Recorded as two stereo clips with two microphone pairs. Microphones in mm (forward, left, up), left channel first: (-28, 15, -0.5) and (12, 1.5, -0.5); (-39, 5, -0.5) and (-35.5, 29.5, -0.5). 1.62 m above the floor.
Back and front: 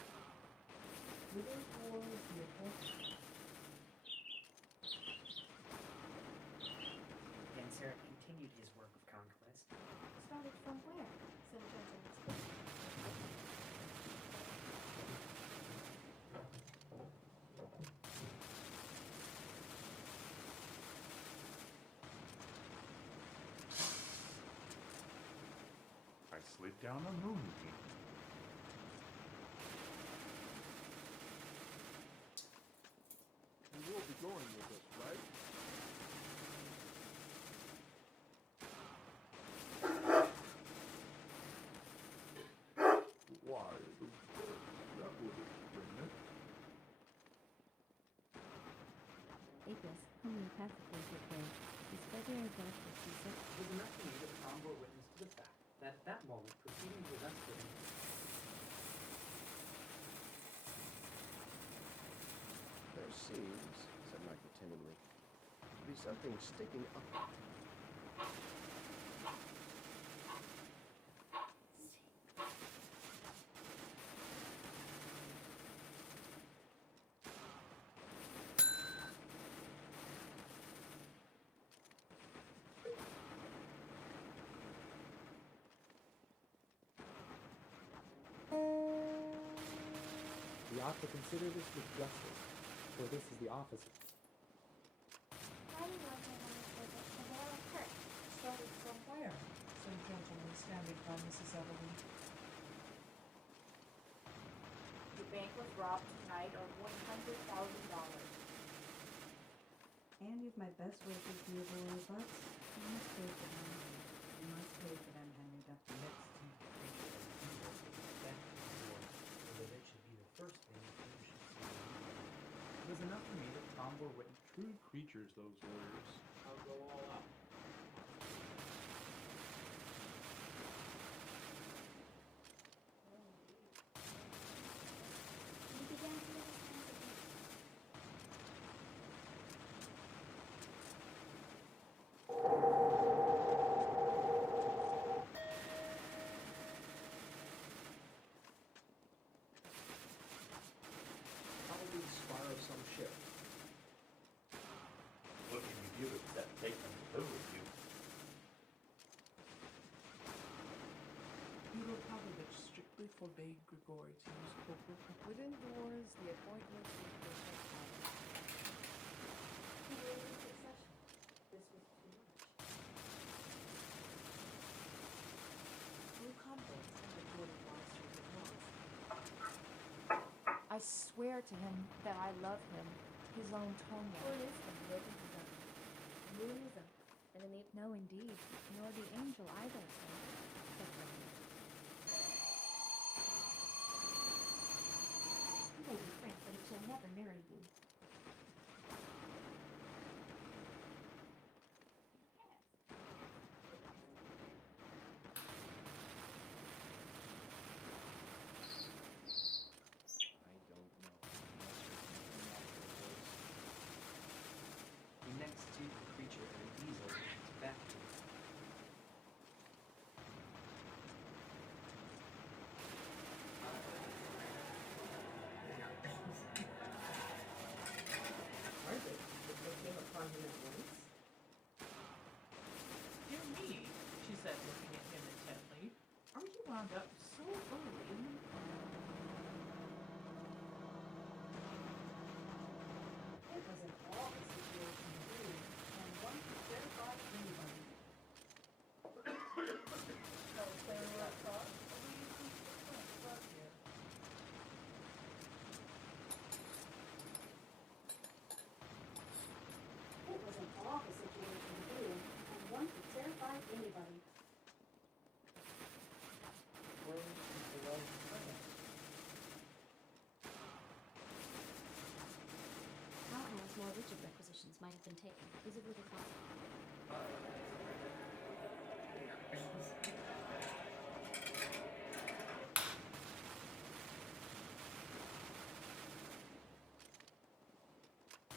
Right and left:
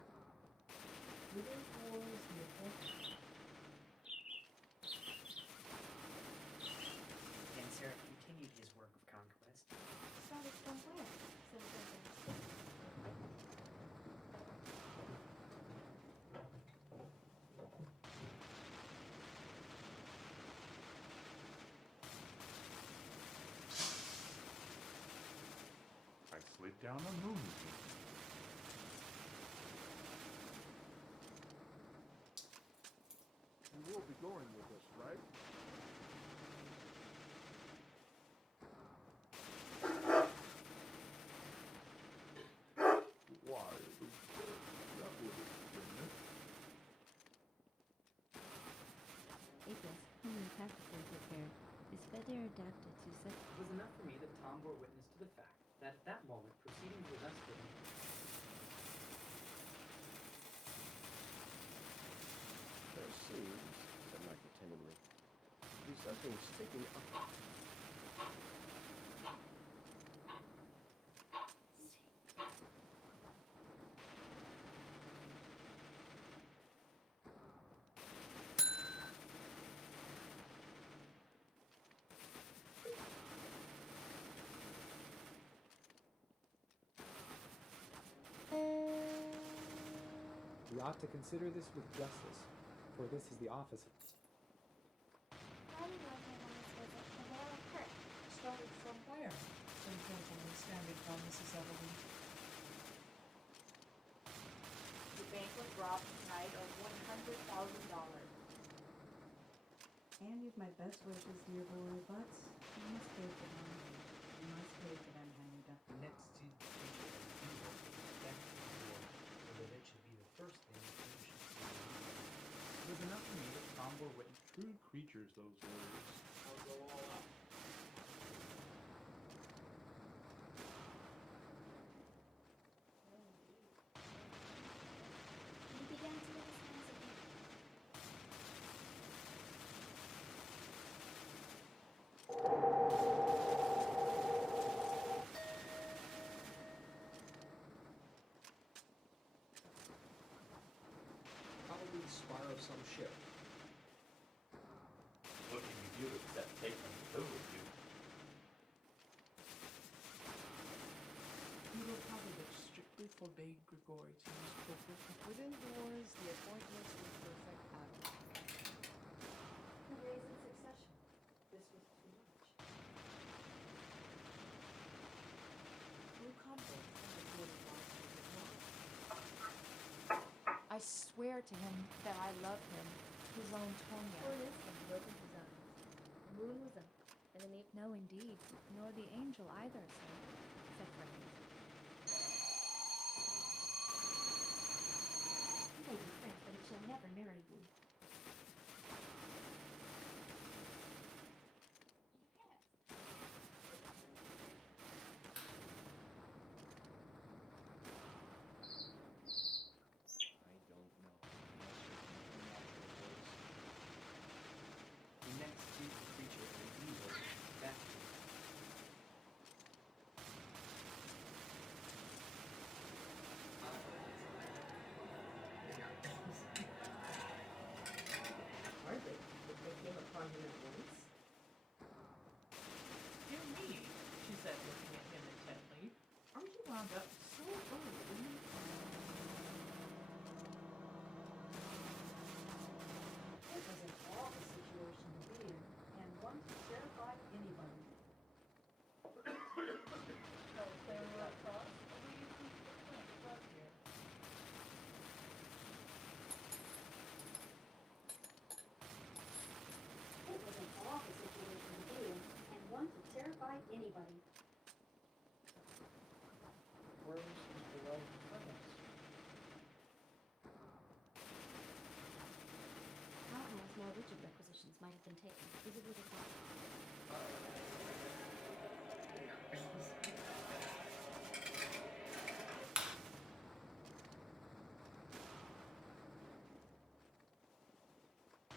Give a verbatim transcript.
Moving towards the approach. Genseric continued his work of conquest. Started from where? I slid down a moonbeam. You will be going with us, right? Why? That would explain it. Athos, whom you tactically prepared, is better adapted to such... It was enough for me that Tom bore witness to the fact that at that moment, proceedings were thus given. There seems, said Michael timidly, to be something sticking up. We ought to consider this with justice, for this is the office of... How do you want to visit the royal court? Started from where? Some gentlemen standing by Missus Evelyn. The bank was robbed tonight of one hundred thousand dollars. And with my best wishes, dear boy, but you must pay for them. You must pay for them, Henrietta. The next two things that you will expect for whether it should be the first thing that you should see. It was enough for me that Tom bore witness. True creatures, those lawyers. I'll go all out. You began to look probably the spar of some ship. What can you do except take them to live with you? Yuro Pavlovich strictly forbade Grigori to use poker. Within doors, the appointments were perfect time. He was in succession. This was too much. Blue Comfort and the Court of Monsters at once. I swear to him that I love him, his own Tonya. For it is him who opens his own. The moon is up, and the no, indeed, nor the angel either, except for me. You may be frank, but it shall never marry you. Next to the creature and evil back to it. Are they? Did they came upon him at once? Dear me, she said, looking at him intently. Are you wound up so early? It was an awful situation. And one could terrify anybody. So, clear what thought? What do you think the point here? It was an awful situation to be in, and one could terrify anybody. Words is the right purpose. How has more rigid requisitions might have been taken? Is it with a cost?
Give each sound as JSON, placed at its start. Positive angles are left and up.
{"t": 1.3, "sound": "a woman speaking", "azimuth_deg": 5, "distance_m": 8.0}
{"t": 2.8, "sound": "a bird", "azimuth_deg": 110, "distance_m": 1.5}
{"t": 7.5, "sound": "a man speaking", "azimuth_deg": -10, "distance_m": 2.5}
{"t": 10.2, "sound": "a woman speaking", "azimuth_deg": 125, "distance_m": 3.5}
{"t": 12.3, "sound": "footsteps", "azimuth_deg": -50, "distance_m": 2.5}
{"t": 23.7, "sound": "breaking glass", "azimuth_deg": 5, "distance_m": 6.5}
{"t": 26.3, "sound": "a man speaking", "azimuth_deg": 85, "distance_m": 1.0}
{"t": 32.4, "sound": "dripping", "azimuth_deg": 145, "distance_m": 2.5}
{"t": 33.7, "sound": "a man speaking", "azimuth_deg": 50, "distance_m": 0.9}
{"t": 39.8, "sound": "a dog barking", "azimuth_deg": -70, "distance_m": 2.5}
{"t": 43.3, "sound": "a man speaking", "azimuth_deg": -20, "distance_m": 1.4}
{"t": 49.7, "sound": "a woman speaking", "azimuth_deg": -45, "distance_m": 0.7}
{"t": 53.5, "sound": "a man speaking", "azimuth_deg": -25, "distance_m": 4.5}
{"t": 57.8, "sound": "frying", "azimuth_deg": -15, "distance_m": 7.0}
{"t": 62.9, "sound": "a man speaking", "azimuth_deg": 100, "distance_m": 0.6}
{"t": 67.1, "sound": "ticking", "azimuth_deg": 5, "distance_m": 6.5}
{"t": 71.7, "sound": "whispering", "azimuth_deg": -30, "distance_m": 4.0}
{"t": 78.6, "sound": "a buzzer", "azimuth_deg": 35, "distance_m": 0.6}
{"t": 82.8, "sound": "a cowbell", "azimuth_deg": -80, "distance_m": 2.5}
{"t": 88.5, "sound": "a guitar", "azimuth_deg": -20, "distance_m": 4.0}
{"t": 90.7, "sound": "a man speaking", "azimuth_deg": 170, "distance_m": 0.6}
{"t": 94.0, "sound": "keys jangling", "azimuth_deg": 180, "distance_m": 2.5}
{"t": 95.7, "sound": "a woman speaking", "azimuth_deg": 30, "distance_m": 3.0}
{"t": 98.3, "sound": "a woman speaking", "azimuth_deg": -20, "distance_m": 9.0}
{"t": 105.2, "sound": "a woman speaking", "azimuth_deg": 20, "distance_m": 4.5}
{"t": 110.2, "sound": "a woman speaking", "azimuth_deg": 95, "distance_m": 2.5}
{"t": 115.9, "sound": "a man speaking", "azimuth_deg": -20, "distance_m": 8.5}
{"t": 122.8, "sound": "a man speaking", "azimuth_deg": 165, "distance_m": 1.4}
{"t": 124.5, "sound": "a man speaking", "azimuth_deg": 60, "distance_m": 1.3}
{"t": 126.4, "sound": "a man speaking", "azimuth_deg": -15, "distance_m": 6.0}
{"t": 133.0, "sound": "a woman speaking", "azimuth_deg": -20, "distance_m": 8.5}
{"t": 135.7, "sound": "a woman speaking", "azimuth_deg": -15, "distance_m": 5.5}
{"t": 142.3, "sound": "a whoosh", "azimuth_deg": 10, "distance_m": 0.6}
{"t": 145.3, "sound": "a bell", "azimuth_deg": -20, "distance_m": 5.5}
{"t": 151.7, "sound": "a man speaking", "azimuth_deg": 20, "distance_m": 3.0}
{"t": 155.5, "sound": "a man speaking", "azimuth_deg": -10, "distance_m": 7.5}
{"t": 161.7, "sound": "a woman speaking", "azimuth_deg": 135, "distance_m": 2.5}
{"t": 165.2, "sound": "a woman speaking", "azimuth_deg": 125, "distance_m": 0.6}
{"t": 168.0, "sound": "crushing", "azimuth_deg": -5, "distance_m": 7.5}
{"t": 169.9, "sound": "a woman speaking", "azimuth_deg": -20, "distance_m": 5.5}
{"t": 176.2, "sound": "a woman speaking", "azimuth_deg": 85, "distance_m": 3.0}
{"t": 179.1, "sound": "hammering", "azimuth_deg": -170, "distance_m": 3.5}
{"t": 180.7, "sound": "a woman speaking", "azimuth_deg": -10, "distance_m": 0.9}
{"t": 184.2, "sound": "a woman speaking", "azimuth_deg": 125, "distance_m": 1.0}
{"t": 187.7, "sound": "a woman speaking", "azimuth_deg": 180, "distance_m": 0.9}
{"t": 192.1, "sound": "an alarm", "azimuth_deg": 25, "distance_m": 3.0}
{"t": 195.8, "sound": "a woman speaking", "azimuth_deg": -30, "distance_m": 2.0}
{"t": 202.1, "sound": "a woman speaking", "azimuth_deg": -25, "distance_m": 5.5}
{"t": 205.4, "sound": "a clap", "azimuth_deg": -20, "distance_m": 5.5}
{"t": 208.6, "sound": "a bird", "azimuth_deg": -130, "distance_m": 2.5}
{"t": 210.3, "sound": "a man speaking", "azimuth_deg": -115, "distance_m": 2.5}
{"t": 215.2, "sound": "a man speaking", "azimuth_deg": 95, "distance_m": 3.0}
{"t": 217.1, "sound": "laughter", "azimuth_deg": -5, "distance_m": 6.0}
{"t": 223.6, "sound": "a dropped coin", "azimuth_deg": 155, "distance_m": 4.0}
{"t": 228.8, "sound": "a woman speaking", "azimuth_deg": 45, "distance_m": 2.5}
{"t": 233.3, "sound": "a woman speaking", "azimuth_deg": 55, "distance_m": 3.0}
{"t": 238.5, "sound": "a microwave", "azimuth_deg": 90, "distance_m": 2.0}
{"t": 243.5, "sound": "a woman speaking", "azimuth_deg": 20, "distance_m": 7.0}
{"t": 249.0, "sound": "a cough", "azimuth_deg": -145, "distance_m": 0.5}
{"t": 250.6, "sound": "a woman speaking", "azimuth_deg": -5, "distance_m": 7.5}
{"t": 256.3, "sound": "cutlery clinking", "azimuth_deg": 155, "distance_m": 0.7}
{"t": 260.3, "sound": "a woman speaking", "azimuth_deg": -25, "distance_m": 5.5}
{"t": 267.0, "sound": "a man speaking", "azimuth_deg": -15, "distance_m": 5.5}
{"t": 273.3, "sound": "a woman speaking", "azimuth_deg": 80, "distance_m": 1.5}
{"t": 277.1, "sound": "a dropped coin", "azimuth_deg": 135, "distance_m": 4.0}
{"t": 282.8, "sound": "a clap", "azimuth_deg": 40, "distance_m": 1.2}